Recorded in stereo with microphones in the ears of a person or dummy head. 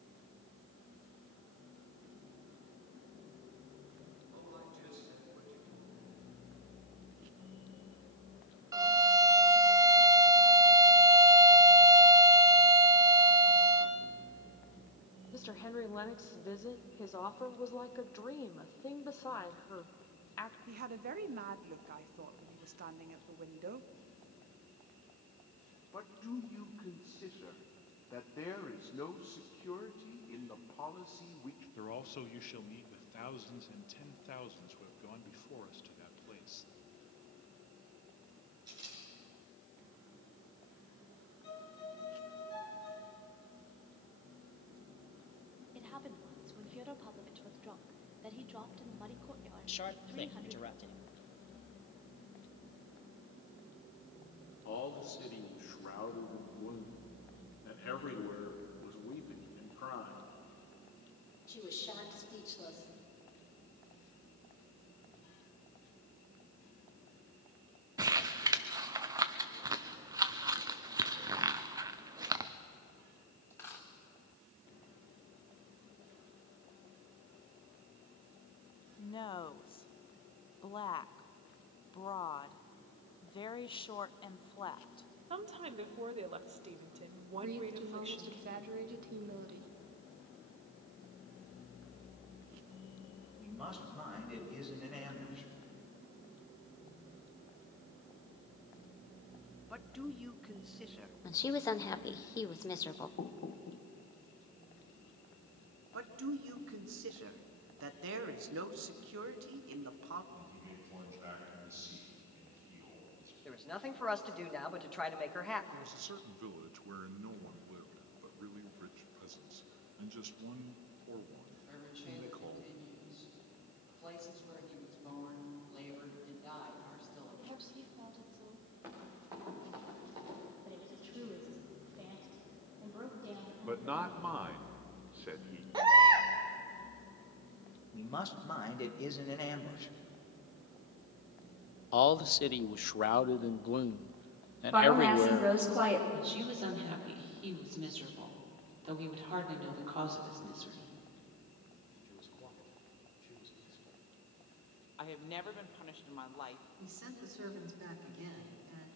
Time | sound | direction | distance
4.3 | a man speaking | 70° right (ahead or behind) | 9.5 m
8.7 | a violin | 20° right (ahead or behind) | 0.6 m
15.3 | a woman speaking | 15° left (ahead or behind) | 1.1 m
20.7 | a woman speaking | 50° right (ahead or behind) | 0.8 m
25.9 | a man speaking | 20° left (ahead or behind) | 1.4 m
31.8 | a man speaking | 50° left (ahead or behind) | 1.1 m
38.7 | a camera shutter | 25° right (ahead or behind) | 7.5 m
41.4 | a violin | 25° left (ahead or behind) | 5.5 m
45.8 | a woman speaking | 5° right (ahead or behind) | 1.2 m
49.6 | a man speaking | 35° left (ahead or behind) | 0.9 m
54.6 | a man speaking | 65° left (ahead or behind) | 2.5 m
61.5 | a woman speaking | 15° left (ahead or behind) | 4.5 m
68.0 | crumpling | 15° right (ahead or behind) | 0.9 m
73.5 | a dropped coin | 15° left (ahead or behind) | 1.9 m
79.0 | a woman speaking | 25° left (ahead or behind) | 0.6 m
85.3 | a woman speaking | 35° right (ahead or behind) | 1.2 m
87.4 | a woman speaking | 50° right (ahead or behind) | 1.7 m
93.4 | a man speaking | 5° right (ahead or behind) | 8 m
99.7 | a man speaking | centre (ahead or behind) | 0.8 m
101.2 | a woman speaking | 20° left (ahead or behind) | 0.8 m
103.2 | knocking | 50° left (ahead or behind) | 1.8 m
105.9 | a man speaking | 70° right (ahead or behind) | 1.7 m
110.3 | a man speaking | 15° right (ahead or behind) | 8 m
113.5 | a man speaking | 5° left (ahead or behind) | 1.8 m
115.7 | a man speaking | 70° right (ahead or behind) | 1.2 m
121.7 | a woman speaking | 5° left (ahead or behind) | 9 m
127.4 | a woman speaking | 30° right (ahead or behind) | 1.9 m
128.8 | running footsteps | 15° right (ahead or behind) | 8 m
130.7 | a woman speaking | 15° right (ahead or behind) | 3 m
133.7 | a man speaking | 5° right (ahead or behind) | 0.8 m
135.7 | a baby crying | 20° right (ahead or behind) | 1.4 m
137.9 | a man speaking | 20° left (ahead or behind) | 2.0 m
141.9 | a man speaking | 55° left (ahead or behind) | 0.5 m
144.7 | a woman speaking | 10° right (ahead or behind) | 3.5 m
146.1 | a woman speaking | 35° right (ahead or behind) | 4 m
152.1 | a man speaking | 30° left (ahead or behind) | 5.5 m
155.0 | a woman speaking | 35° left (ahead or behind) | 0.8 m
156.8 | a woman speaking | 75° right (ahead or behind) | 3.5 m